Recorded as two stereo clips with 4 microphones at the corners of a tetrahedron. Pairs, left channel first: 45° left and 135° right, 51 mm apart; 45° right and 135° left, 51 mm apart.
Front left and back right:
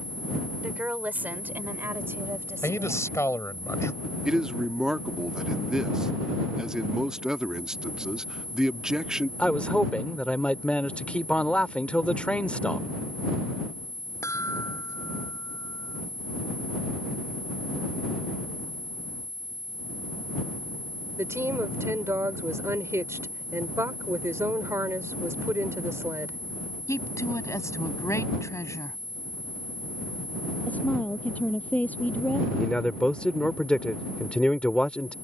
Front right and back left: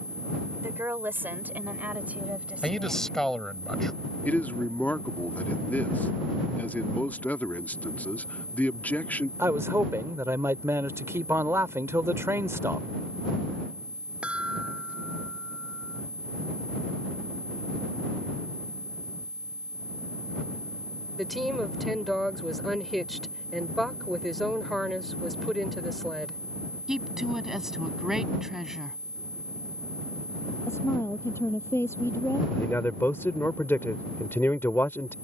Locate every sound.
0.6 s a woman speaking: 165° left; by 3.2 s 155° right
2.6 s a man speaking: 35° left
4.2 s a man speaking: 65° right
9.4 s a man speaking: 110° left
14.2 s a chime: 65° left
21.2 s a woman speaking: 135° right
26.9 s a woman speaking: 55° left
30.7 s a woman speaking: 10° right
32.5 s a man speaking: 20° right